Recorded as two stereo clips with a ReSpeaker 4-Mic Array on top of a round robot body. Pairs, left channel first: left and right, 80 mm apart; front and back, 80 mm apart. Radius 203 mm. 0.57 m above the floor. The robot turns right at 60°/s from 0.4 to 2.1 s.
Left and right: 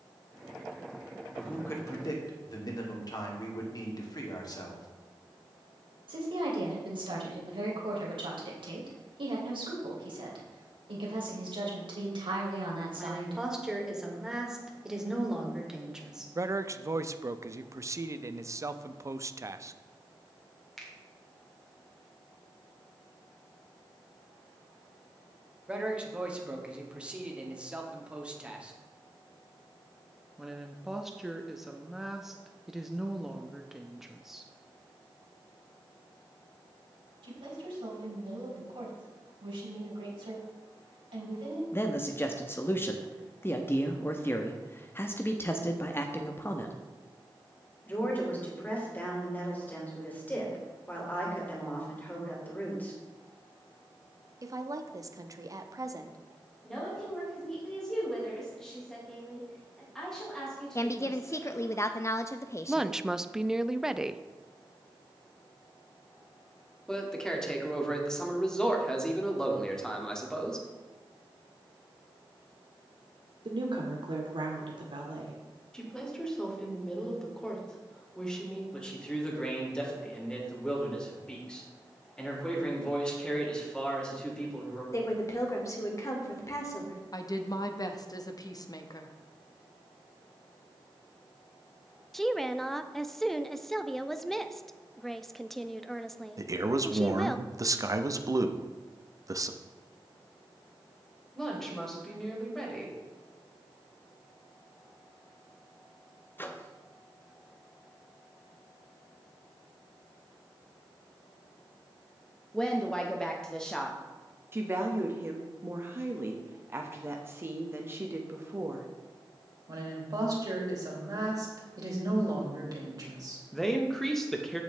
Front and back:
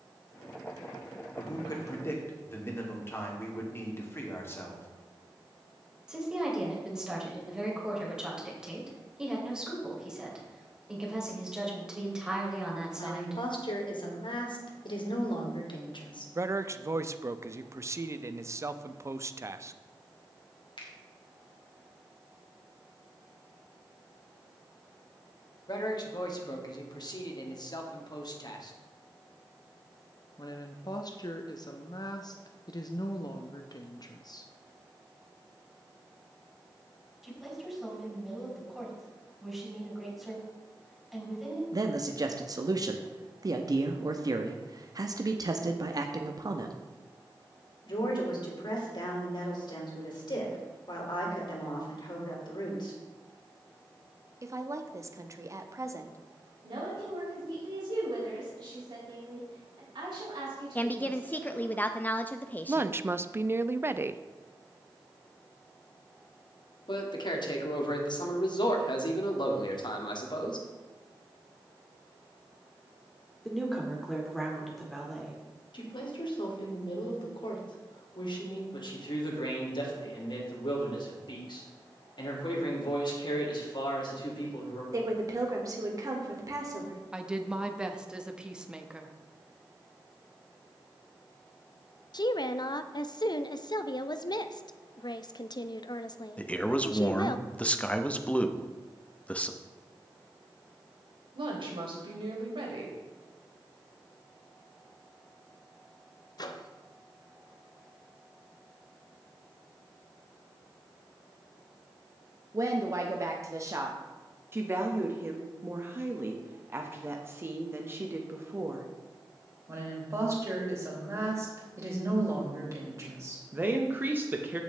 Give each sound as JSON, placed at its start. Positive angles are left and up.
{"t": 1.4, "sound": "a man speaking", "azimuth_deg": 15, "distance_m": 2.5}
{"t": 6.1, "sound": "a woman speaking", "azimuth_deg": -100, "distance_m": 3.0}
{"t": 13.0, "sound": "a woman speaking", "azimuth_deg": -10, "distance_m": 2.0}
{"t": 16.4, "sound": "a man speaking", "azimuth_deg": -135, "distance_m": 0.8}
{"t": 20.8, "sound": "a finger snap", "azimuth_deg": 0, "distance_m": 2.5}
{"t": 25.7, "sound": "a man speaking", "azimuth_deg": -20, "distance_m": 2.0}
{"t": 30.4, "sound": "a woman speaking", "azimuth_deg": -5, "distance_m": 1.0}
{"t": 37.2, "sound": "a woman speaking", "azimuth_deg": -90, "distance_m": 4.5}
{"t": 41.7, "sound": "a man speaking", "azimuth_deg": 145, "distance_m": 1.0}
{"t": 47.9, "sound": "a woman speaking", "azimuth_deg": 20, "distance_m": 3.5}
{"t": 54.4, "sound": "a woman speaking", "azimuth_deg": -135, "distance_m": 1.1}
{"t": 56.6, "sound": "a woman speaking", "azimuth_deg": 170, "distance_m": 4.5}
{"t": 60.8, "sound": "a woman speaking", "azimuth_deg": 60, "distance_m": 0.7}
{"t": 62.7, "sound": "a woman speaking", "azimuth_deg": -170, "distance_m": 0.7}
{"t": 66.9, "sound": "a man speaking", "azimuth_deg": 5, "distance_m": 2.0}
{"t": 73.5, "sound": "a woman speaking", "azimuth_deg": -90, "distance_m": 1.9}
{"t": 75.7, "sound": "a woman speaking", "azimuth_deg": 5, "distance_m": 2.5}
{"t": 78.7, "sound": "a man speaking", "azimuth_deg": 10, "distance_m": 3.0}
{"t": 84.9, "sound": "a woman speaking", "azimuth_deg": 135, "distance_m": 2.5}
{"t": 87.1, "sound": "a woman speaking", "azimuth_deg": 105, "distance_m": 1.2}
{"t": 92.1, "sound": "a woman speaking", "azimuth_deg": 0, "distance_m": 0.8}
{"t": 96.4, "sound": "a man speaking", "azimuth_deg": -70, "distance_m": 1.1}
{"t": 101.3, "sound": "a woman speaking", "azimuth_deg": 175, "distance_m": 3.0}
{"t": 106.4, "sound": "a microwave", "azimuth_deg": 25, "distance_m": 1.0}
{"t": 112.5, "sound": "a woman speaking", "azimuth_deg": 165, "distance_m": 1.3}
{"t": 114.5, "sound": "a woman speaking", "azimuth_deg": -135, "distance_m": 1.4}
{"t": 119.7, "sound": "a woman speaking", "azimuth_deg": -130, "distance_m": 3.5}
{"t": 123.5, "sound": "a man speaking", "azimuth_deg": 165, "distance_m": 1.3}